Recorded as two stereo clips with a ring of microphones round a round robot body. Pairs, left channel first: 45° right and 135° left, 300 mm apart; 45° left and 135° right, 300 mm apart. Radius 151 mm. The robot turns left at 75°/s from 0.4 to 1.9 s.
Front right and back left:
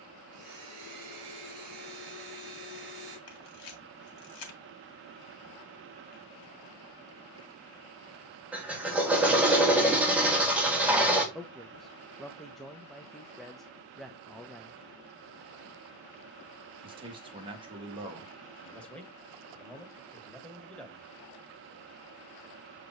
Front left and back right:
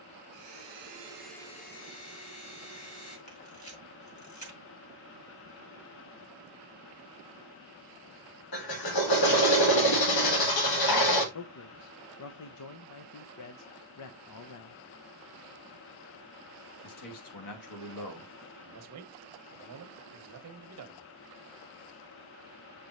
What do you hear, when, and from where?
0.3 s a blender: 160° right, 3 m; by 3.2 s 85° left, 3 m
3.3 s a camera shutter: 20° right, 2.5 m
8.5 s a drill: 50° left, 1.8 m
11.3 s a man speaking: 45° left, 0.6 m
16.8 s a man speaking: 60° left, 1.8 m
18.6 s a man speaking: 130° right, 1.3 m